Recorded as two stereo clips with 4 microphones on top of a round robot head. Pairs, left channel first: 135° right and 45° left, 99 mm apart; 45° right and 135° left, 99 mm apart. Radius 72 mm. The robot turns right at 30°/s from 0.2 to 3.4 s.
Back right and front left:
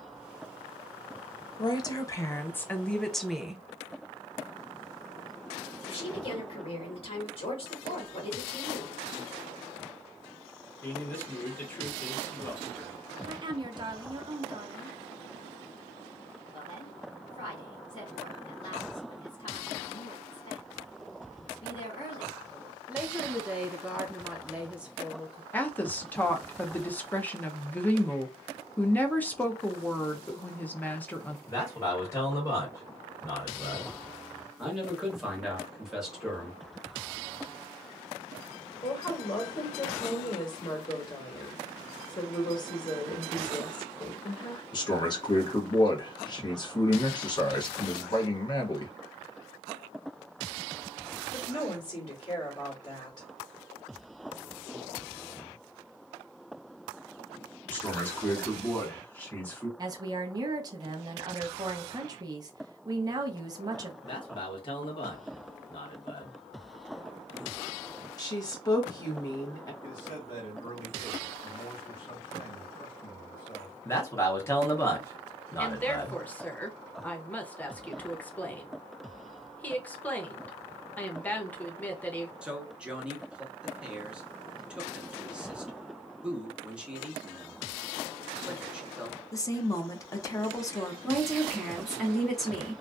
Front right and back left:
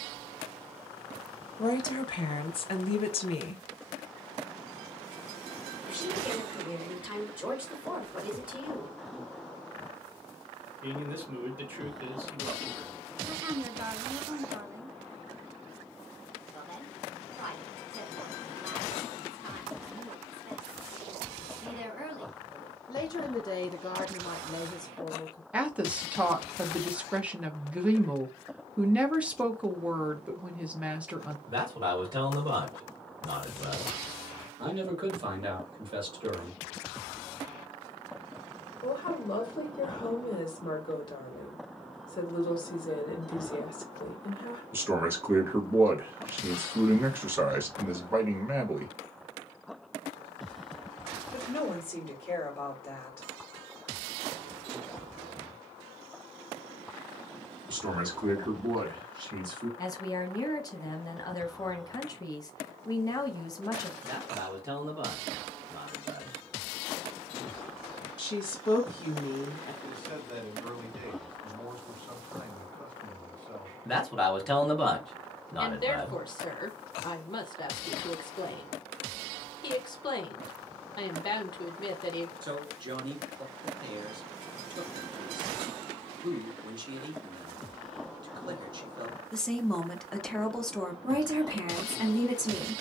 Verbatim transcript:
Write to her parents and leave it to me. She began a career in the time of George the Fourth. What did it to you? Being in this mood, the truth is you love her. I am your darling, your own darling. Well then, Friday, seven. Be there early. Later in the day, the gardener might lay his floor. Athos talked of the discretion of Grimaud, who never spoke a word but when his master... Un That's what I was telling the bunch. Not as well. I never could find out, confessed Durham. Oh, how lovely your home is, Margot Dorian, said little Caesar enthusiastically. The storm has cleared her blood. She needs food and exercise, and is fighting madly. But no one seemed to care about that. The storm has cleared her blood. She needs food. As we are nearer to them than other foreign countries, we now use much of them. That's what I was telling the bunch. Not as bad. She spoke, you mean? He said that in early days, more for some kind of questioning himself. That's what I was telling the bunch. Not and therefore, bad. Sir, I must ask you to explain. He explained. I am bound to admit that he... So Johnny plucked the pears, took them to the city. Who, when she had eaten them, where did she go? The same moment, a terrible storm. Write to her parents and leave it to me.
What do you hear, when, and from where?
1.6 s a woman speaking: 95° right, 0.6 m; by 3.6 s 40° right, 0.6 m
5.8 s a woman speaking: 150° right, 1.6 m
10.8 s a man speaking: straight behind, 1.1 m
13.2 s a woman speaking: 80° left, 0.5 m
16.5 s a woman speaking: 140° right, 1.3 m
22.9 s a woman speaking: 30° right, 0.7 m
25.5 s a woman speaking: 170° right, 0.5 m
31.5 s a man speaking: straight behind, 1.4 m
34.6 s a man speaking: 130° left, 1.2 m
38.8 s a woman speaking: 90° right, 1.1 m
44.7 s a man speaking: 160° right, 0.9 m
51.3 s a woman speaking: 110° right, 1.3 m
57.7 s a man speaking: 160° left, 1.2 m
59.8 s a woman speaking: straight ahead, 0.7 m
64.0 s a man speaking: 170° right, 1.1 m
68.2 s a woman speaking: 85° right, 1.3 m
69.8 s a man speaking: 150° right, 1.3 m
73.8 s a man speaking: 125° right, 0.8 m
75.6 s a woman speaking: 65° right, 0.7 m
82.4 s a man speaking: 125° left, 0.9 m
89.3 s a woman speaking: 125° right, 0.6 m
91.0 s a woman speaking: 140° left, 1.0 m